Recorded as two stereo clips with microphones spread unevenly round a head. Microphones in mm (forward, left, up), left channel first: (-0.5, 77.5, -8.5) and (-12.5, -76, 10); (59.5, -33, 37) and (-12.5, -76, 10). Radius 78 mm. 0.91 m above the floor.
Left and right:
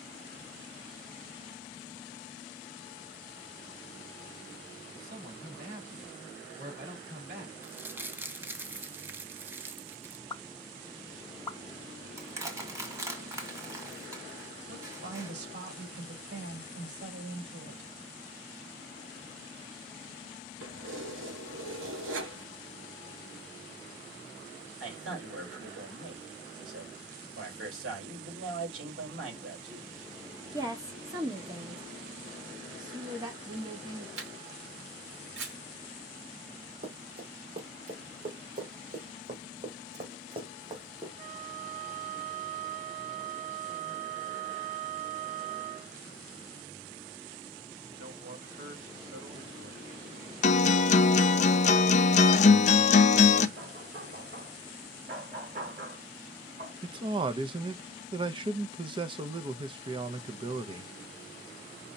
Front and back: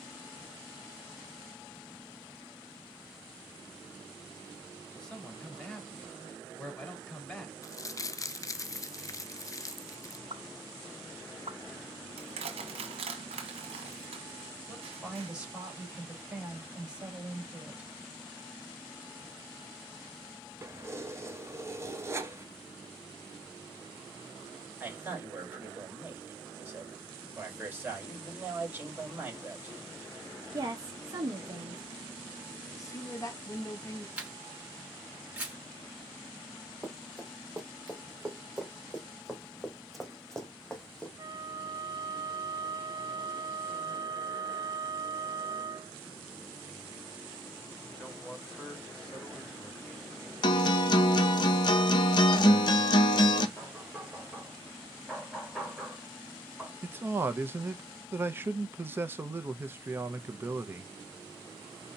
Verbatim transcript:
Someone comes after me, or if I don't come back. Let's find a spot we can defend and settle into it. I thought you were a freeborn mate, so when I first saw you, but now I've changed my mind about you. Yes, some new things. See where that window be? It's odd, isn't it, that I shouldn't possess a little histrionic ability.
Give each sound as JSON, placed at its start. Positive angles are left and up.
{"t": 4.9, "sound": "a man speaking", "azimuth_deg": -55, "distance_m": 3.0}
{"t": 7.6, "sound": "crumpling", "azimuth_deg": -15, "distance_m": 0.6}
{"t": 10.3, "sound": "a pop", "azimuth_deg": 155, "distance_m": 0.5}
{"t": 12.2, "sound": "crushing", "azimuth_deg": -160, "distance_m": 1.7}
{"t": 14.7, "sound": "a woman speaking", "azimuth_deg": -75, "distance_m": 4.0}
{"t": 20.6, "sound": "keys jangling", "azimuth_deg": -95, "distance_m": 1.1}
{"t": 24.8, "sound": "a man speaking", "azimuth_deg": -85, "distance_m": 4.0}
{"t": 30.5, "sound": "a woman speaking", "azimuth_deg": -165, "distance_m": 1.2}
{"t": 32.7, "sound": "a woman speaking", "azimuth_deg": -30, "distance_m": 1.6}
{"t": 34.2, "sound": "a camera shutter", "azimuth_deg": -80, "distance_m": 3.0}
{"t": 36.8, "sound": "running footsteps", "azimuth_deg": -70, "distance_m": 3.5}
{"t": 41.2, "sound": "a flute", "azimuth_deg": -135, "distance_m": 0.5}
{"t": 47.9, "sound": "a man speaking", "azimuth_deg": -55, "distance_m": 3.5}
{"t": 50.4, "sound": "a guitar", "azimuth_deg": 75, "distance_m": 0.5}
{"t": 53.6, "sound": "knocking", "azimuth_deg": -60, "distance_m": 2.5}
{"t": 56.8, "sound": "a man speaking", "azimuth_deg": -145, "distance_m": 0.6}